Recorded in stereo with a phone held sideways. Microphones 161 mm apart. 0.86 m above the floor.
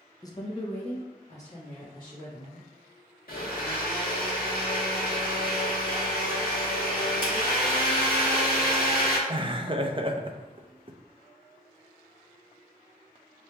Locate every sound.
0.2 s a woman speaking: 20° left (ahead or behind), 0.6 m; by 2.7 s 50° left (ahead or behind), 2.5 m
3.3 s a blender: 70° left (ahead or behind), 1.2 m
9.3 s laughter: 35° right (ahead or behind), 0.5 m